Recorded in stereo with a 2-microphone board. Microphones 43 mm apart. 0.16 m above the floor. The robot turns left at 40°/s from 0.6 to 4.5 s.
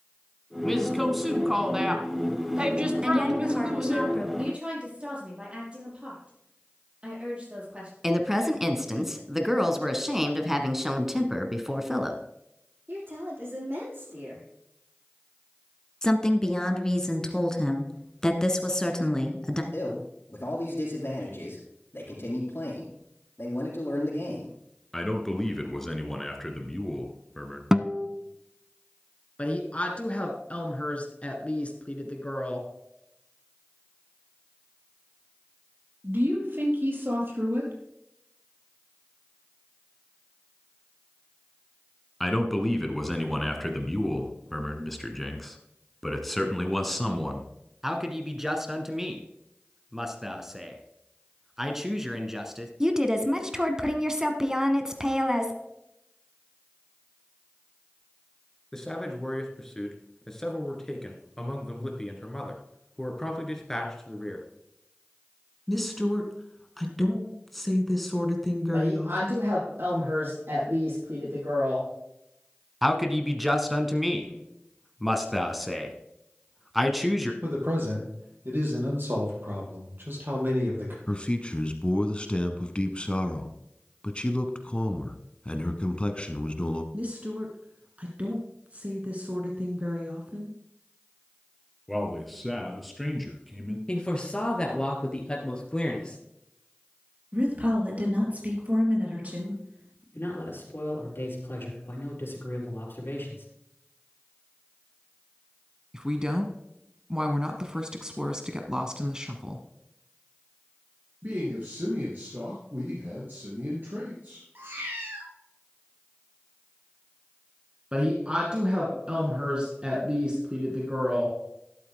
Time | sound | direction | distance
0.6 | a woman speaking | 10° left (ahead or behind) | 1.6 m
3.0 | a woman speaking | 160° right | 3 m
4.4 | a woman speaking | 25° right (ahead or behind) | 5.5 m
8.0 | a woman speaking | 10° right (ahead or behind) | 1.3 m
12.9 | a woman speaking | 65° right (ahead or behind) | 7.5 m
16.0 | a woman speaking | 15° left (ahead or behind) | 1.4 m
19.7 | a man speaking | 75° left (ahead or behind) | 4 m
24.9 | a man speaking | 10° left (ahead or behind) | 1.7 m
27.7 | a guitar | 10° right (ahead or behind) | 0.7 m
29.4 | a woman speaking | 35° left (ahead or behind) | 2 m
36.0 | a woman speaking | 60° right (ahead or behind) | 4.5 m
42.2 | a man speaking | centre (ahead or behind) | 1.5 m
47.8 | a man speaking | 10° right (ahead or behind) | 1.5 m
52.8 | a woman speaking | 15° right (ahead or behind) | 1.2 m
58.7 | a man speaking | 10° left (ahead or behind) | 2.5 m
65.7 | a woman speaking | 5° left (ahead or behind) | 2.0 m
68.7 | a woman speaking | 70° right (ahead or behind) | 6 m
72.8 | a man speaking | centre (ahead or behind) | 1.3 m
77.4 | a man speaking | 60° right (ahead or behind) | 4.5 m
81.1 | a man speaking | 25° left (ahead or behind) | 1.2 m
86.9 | a woman speaking | 35° right (ahead or behind) | 1.8 m
91.9 | a man speaking | centre (ahead or behind) | 2.5 m
93.9 | a man speaking | 25° left (ahead or behind) | 2.5 m
97.3 | a woman speaking | 35° right (ahead or behind) | 4 m
100.1 | a man speaking | 70° left (ahead or behind) | 4.5 m
105.9 | a woman speaking | 15° right (ahead or behind) | 1.1 m
111.2 | a man speaking | 55° right (ahead or behind) | 3 m
114.5 | a cat meowing | 65° right (ahead or behind) | 2.5 m
117.9 | a woman speaking | 25° right (ahead or behind) | 2 m